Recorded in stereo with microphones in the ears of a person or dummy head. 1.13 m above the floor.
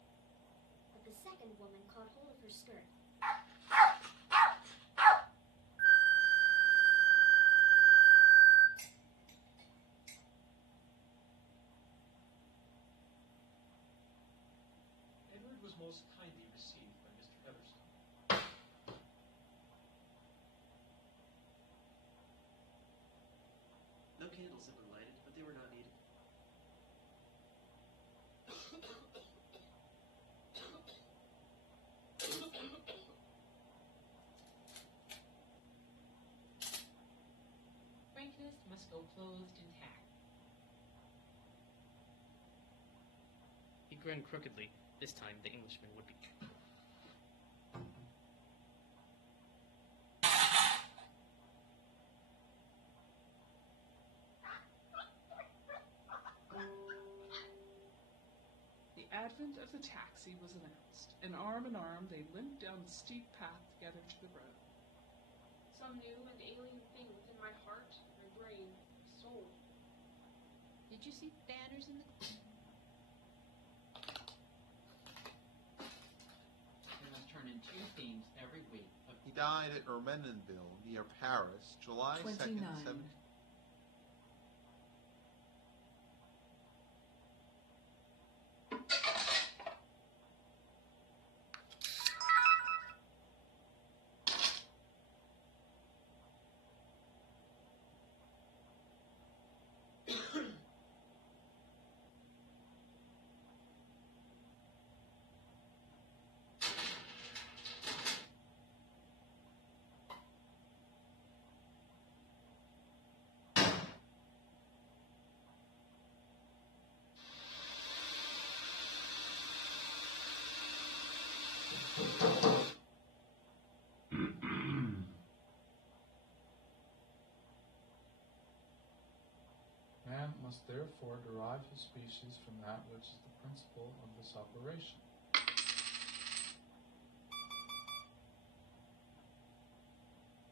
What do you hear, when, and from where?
0.9 s a woman speaking: 20° right (ahead or behind), 2 m
3.2 s a dog barking: 5° right (ahead or behind), 1.0 m
5.8 s a flute: 50° right (ahead or behind), 0.8 m
8.8 s cutlery clinking: 15° right (ahead or behind), 2 m
15.3 s a man speaking: 20° left (ahead or behind), 3.5 m
18.3 s a door slam: 50° left (ahead or behind), 2.5 m
24.2 s a man speaking: 70° right (ahead or behind), 1.4 m
28.5 s a cough: 10° left (ahead or behind), 6 m
32.2 s a camera shutter: 55° left (ahead or behind), 1.0 m
38.1 s a woman speaking: 5° left (ahead or behind), 3.5 m
43.9 s a man speaking: 45° left (ahead or behind), 0.6 m
46.2 s a splash: 25° left (ahead or behind), 3.5 m
47.7 s a cupboard door: centre (ahead or behind), 2.5 m
50.2 s dishes clattering: 30° right (ahead or behind), 0.6 m
54.4 s a squeak: 30° left (ahead or behind), 0.6 m
56.5 s a guitar: 10° left (ahead or behind), 4.5 m
59.0 s a woman speaking: 20° right (ahead or behind), 1.0 m
65.7 s a woman speaking: 35° left (ahead or behind), 3.5 m
70.9 s a woman speaking: 60° right (ahead or behind), 0.8 m
72.2 s a snare drum: 55° left (ahead or behind), 1.3 m
74.0 s footsteps: 5° right (ahead or behind), 1.2 m; by 78.0 s 20° left (ahead or behind), 4.5 m
77.0 s a woman speaking: 5° left (ahead or behind), 5.5 m
79.2 s a man speaking: 80° right, 0.6 m
82.2 s a woman speaking: centre (ahead or behind), 1.1 m
88.7 s crumpling: 5° left (ahead or behind), 2 m
91.5 s a camera shutter: 55° right (ahead or behind), 0.6 m
94.3 s crushing: 45° right (ahead or behind), 1.8 m
100.1 s a cough: 35° left (ahead or behind), 3.5 m
106.6 s a cupboard door: 5° left (ahead or behind), 1.1 m
110.1 s a pop: 10° left (ahead or behind), 4.5 m
113.6 s a gunshot: 60° left (ahead or behind), 2.5 m
117.2 s a hair dryer: 30° left (ahead or behind), 2.5 m
121.7 s hammering: 85° left, 1.2 m
124.1 s throat clearing: 15° right (ahead or behind), 1.9 m
130.0 s a man speaking: 15° left (ahead or behind), 5 m
135.3 s a dropped coin: 45° right (ahead or behind), 0.8 m
137.3 s an alarm clock: centre (ahead or behind), 4 m